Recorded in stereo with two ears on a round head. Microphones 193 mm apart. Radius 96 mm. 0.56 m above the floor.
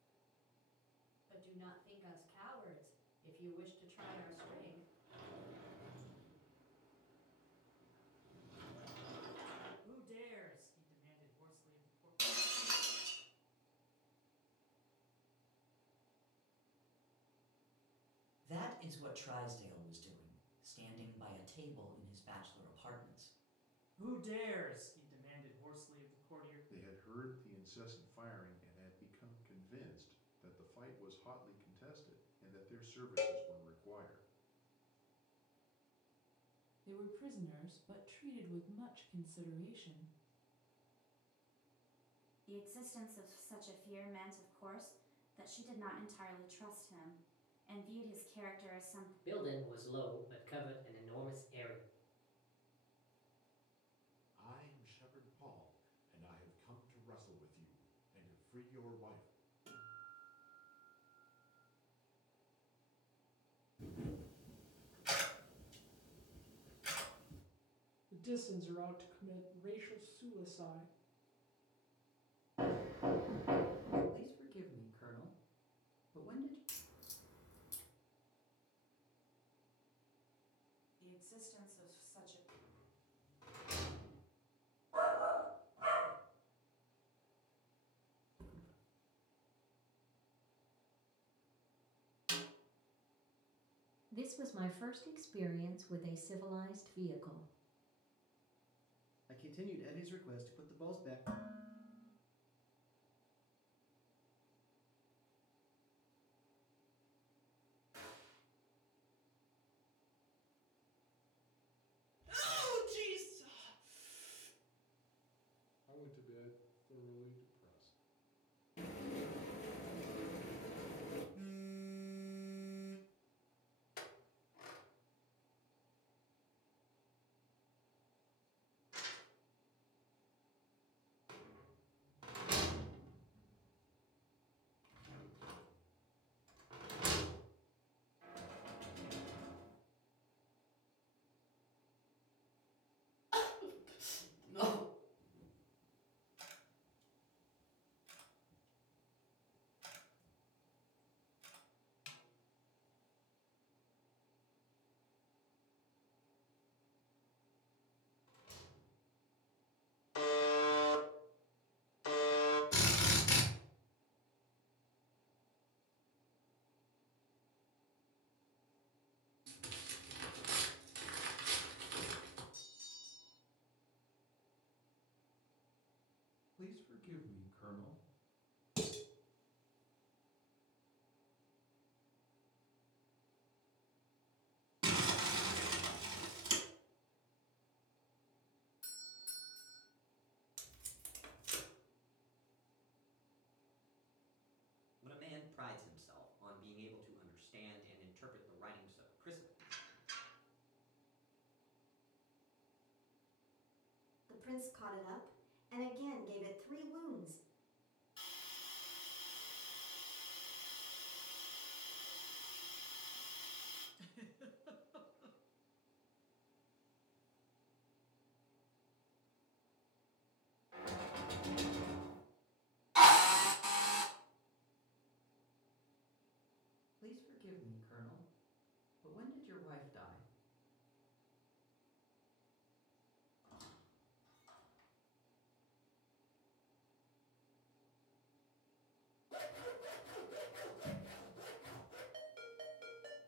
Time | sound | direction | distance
1.3 | a woman speaking | 15° right (ahead or behind) | 2 m
4.0 | a sliding door | 45° right (ahead or behind) | 1.0 m
9.8 | a man speaking | 10° right (ahead or behind) | 1.8 m
12.2 | breaking glass | 15° right (ahead or behind) | 1.6 m
18.4 | a man speaking | 35° right (ahead or behind) | 1.2 m
24.0 | a man speaking | 25° right (ahead or behind) | 0.7 m
26.7 | a man speaking | 10° left (ahead or behind) | 0.7 m
33.2 | a cowbell | 15° left (ahead or behind) | 0.6 m
36.9 | a woman speaking | 20° right (ahead or behind) | 0.9 m
42.5 | a woman speaking | 5° right (ahead or behind) | 1.0 m
49.2 | a man speaking | 30° left (ahead or behind) | 0.8 m
54.4 | a man speaking | 5° right (ahead or behind) | 2 m
59.7 | a guitar | 30° right (ahead or behind) | 0.8 m
63.8 | a camera shutter | centre (ahead or behind) | 1.8 m
68.1 | a woman speaking | 30° right (ahead or behind) | 1.0 m
72.6 | hammering | 15° right (ahead or behind) | 0.7 m
74.1 | a man speaking | 25° left (ahead or behind) | 0.8 m
76.7 | a crack | 15° left (ahead or behind) | 1.0 m
81.0 | a woman speaking | 25° left (ahead or behind) | 1.4 m
82.5 | a rattle | 20° left (ahead or behind) | 1.3 m
84.9 | a shout | 25° right (ahead or behind) | 1.1 m
88.4 | a thud | 25° right (ahead or behind) | 0.5 m
92.3 | a snare drum | 20° right (ahead or behind) | 1.4 m
94.1 | a woman speaking | 20° right (ahead or behind) | 0.6 m
99.3 | a man speaking | 5° left (ahead or behind) | 0.6 m
101.3 | dishes clattering | 10° left (ahead or behind) | 1.7 m
107.9 | a gunshot | 15° right (ahead or behind) | 1.3 m
112.2 | a shout | 30° right (ahead or behind) | 0.9 m
115.9 | a man speaking | 25° left (ahead or behind) | 0.7 m
118.8 | dishes clattering | 35° left (ahead or behind) | 0.7 m
121.3 | a phone buzzing | 10° right (ahead or behind) | 1.3 m
124.0 | a clink | 45° left (ahead or behind) | 0.6 m
128.9 | crumpling | 20° right (ahead or behind) | 1.4 m
131.3 | a rattle | 25° right (ahead or behind) | 0.6 m
138.2 | knocking | 35° right (ahead or behind) | 0.8 m
143.3 | crying | 15° left (ahead or behind) | 1.7 m
145.2 | a camera shutter | 25° right (ahead or behind) | 0.6 m
152.1 | a snare drum | 65° left (ahead or behind) | 0.7 m
158.3 | a rattle | 25° left (ahead or behind) | 1.0 m
160.2 | a buzzer | 70° left (ahead or behind) | 0.5 m
162.7 | a drill | 15° left (ahead or behind) | 0.9 m
169.5 | tearing paper | 55° right (ahead or behind) | 0.8 m
172.5 | a bell | 15° right (ahead or behind) | 1.6 m
176.6 | a man speaking | 25° left (ahead or behind) | 1.6 m
178.8 | dishes clattering | centre (ahead or behind) | 1.8 m
184.8 | crumpling | 25° right (ahead or behind) | 0.9 m
188.8 | a doorbell | 15° left (ahead or behind) | 1.8 m
190.6 | tape being pulled | 40° right (ahead or behind) | 1.1 m
195.0 | a man speaking | 35° right (ahead or behind) | 0.8 m
199.6 | a squeak | 55° right (ahead or behind) | 0.5 m
204.3 | a woman speaking | 40° right (ahead or behind) | 1.2 m
208.2 | a hiss | 25° left (ahead or behind) | 1.0 m
214.0 | a giggle | centre (ahead or behind) | 0.6 m
220.7 | knocking | 25° right (ahead or behind) | 1.2 m
222.9 | a drill | 5° right (ahead or behind) | 1.8 m
227.0 | a man speaking | 20° left (ahead or behind) | 1.1 m
233.4 | a squeak | 20° left (ahead or behind) | 0.9 m
239.3 | scissors | 25° left (ahead or behind) | 0.8 m
242.1 | a ringtone | 40° right (ahead or behind) | 1.2 m